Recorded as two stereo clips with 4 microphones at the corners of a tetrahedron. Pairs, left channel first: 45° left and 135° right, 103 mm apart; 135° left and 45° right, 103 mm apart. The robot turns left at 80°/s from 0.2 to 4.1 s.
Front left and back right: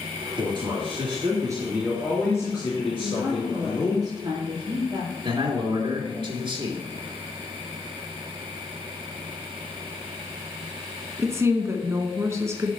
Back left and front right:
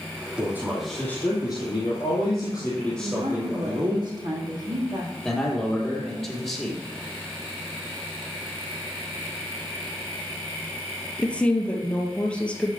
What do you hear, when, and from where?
0.4 s a man speaking: 95° right, 3 m; by 4.0 s 25° right, 3 m
3.0 s a woman speaking: straight ahead, 3.5 m; by 5.1 s 90° right, 3.5 m
5.2 s a man speaking: 140° right, 2.5 m
11.2 s a woman speaking: 160° right, 1.3 m